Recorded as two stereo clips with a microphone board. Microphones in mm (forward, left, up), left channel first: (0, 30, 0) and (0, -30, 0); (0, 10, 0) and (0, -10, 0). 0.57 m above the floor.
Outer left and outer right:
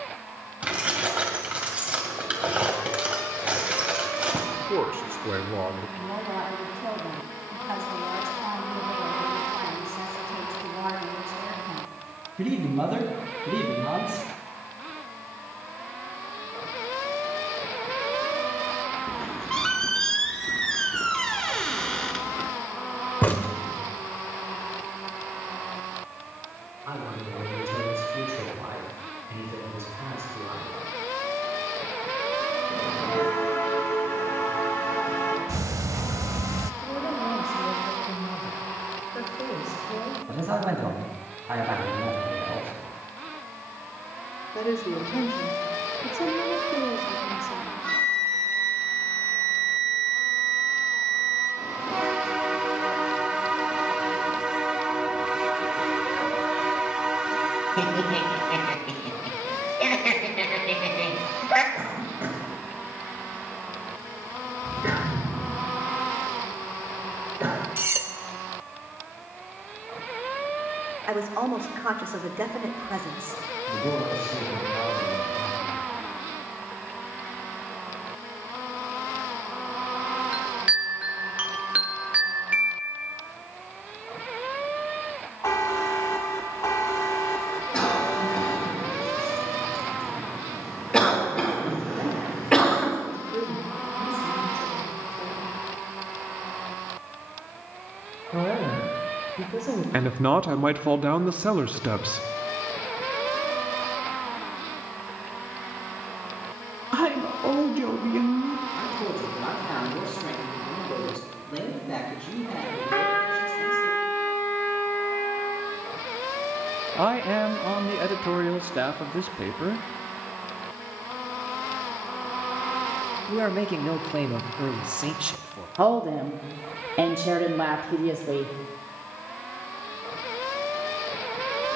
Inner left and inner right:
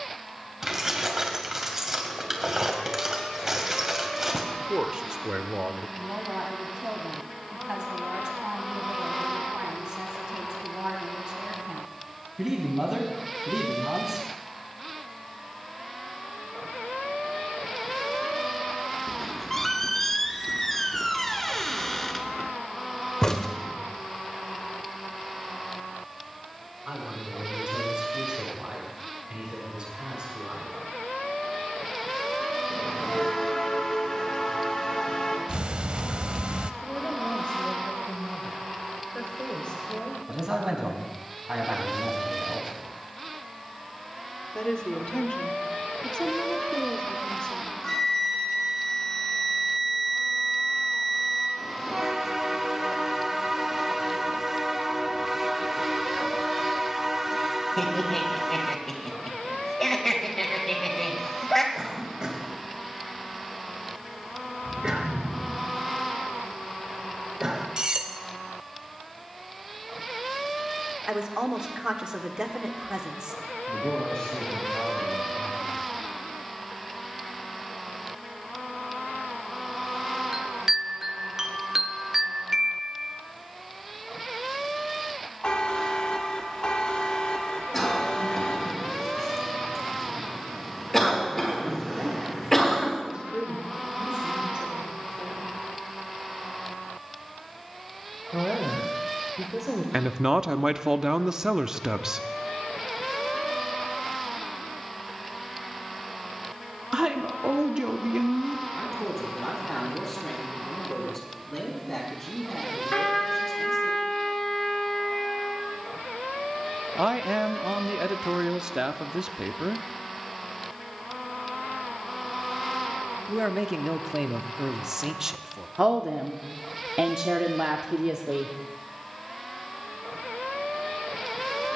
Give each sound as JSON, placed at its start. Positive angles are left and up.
{"t": 0.6, "sound": "keys jangling", "side_deg": -25, "distance_m": 2.5}
{"t": 4.5, "sound": "a man speaking", "side_deg": -40, "distance_m": 1.4}
{"t": 6.0, "sound": "a woman speaking", "side_deg": -50, "distance_m": 3.5}
{"t": 12.4, "sound": "a man speaking", "side_deg": -20, "distance_m": 4.0}
{"t": 19.1, "sound": "a squeak", "side_deg": 15, "distance_m": 1.4}
{"t": 23.2, "sound": "a crack", "side_deg": 30, "distance_m": 1.7}
{"t": 26.9, "sound": "a man speaking", "side_deg": -50, "distance_m": 6.5}
{"t": 32.7, "sound": "a bell", "side_deg": 45, "distance_m": 5.0}
{"t": 35.5, "sound": "ticking", "side_deg": -65, "distance_m": 0.6}
{"t": 36.8, "sound": "a woman speaking", "side_deg": 65, "distance_m": 2.0}
{"t": 40.3, "sound": "a man speaking", "side_deg": -40, "distance_m": 4.5}
{"t": 44.5, "sound": "a woman speaking", "side_deg": 55, "distance_m": 1.5}
{"t": 47.8, "sound": "a flute", "side_deg": 15, "distance_m": 4.0}
{"t": 51.6, "sound": "a bell", "side_deg": -15, "distance_m": 0.8}
{"t": 57.8, "sound": "laughter", "side_deg": 15, "distance_m": 3.5}
{"t": 61.7, "sound": "a cough", "side_deg": -40, "distance_m": 3.5}
{"t": 67.8, "sound": "cutlery clinking", "side_deg": -40, "distance_m": 1.1}
{"t": 71.1, "sound": "a woman speaking", "side_deg": -40, "distance_m": 1.8}
{"t": 73.7, "sound": "a man speaking", "side_deg": 40, "distance_m": 4.0}
{"t": 80.3, "sound": "a chime", "side_deg": -25, "distance_m": 1.2}
{"t": 85.4, "sound": "a buzzer", "side_deg": 60, "distance_m": 2.0}
{"t": 87.7, "sound": "a cough", "side_deg": 15, "distance_m": 7.0}
{"t": 91.9, "sound": "a woman speaking", "side_deg": -50, "distance_m": 8.5}
{"t": 98.3, "sound": "a woman speaking", "side_deg": -5, "distance_m": 1.9}
{"t": 99.9, "sound": "a man speaking", "side_deg": -25, "distance_m": 0.7}
{"t": 106.9, "sound": "a woman speaking", "side_deg": -40, "distance_m": 1.2}
{"t": 108.8, "sound": "a man speaking", "side_deg": 20, "distance_m": 5.5}
{"t": 112.9, "sound": "a trumpet", "side_deg": 55, "distance_m": 5.0}
{"t": 117.0, "sound": "a man speaking", "side_deg": -30, "distance_m": 0.7}
{"t": 123.3, "sound": "a man speaking", "side_deg": -20, "distance_m": 0.7}
{"t": 125.8, "sound": "a woman speaking", "side_deg": -40, "distance_m": 1.1}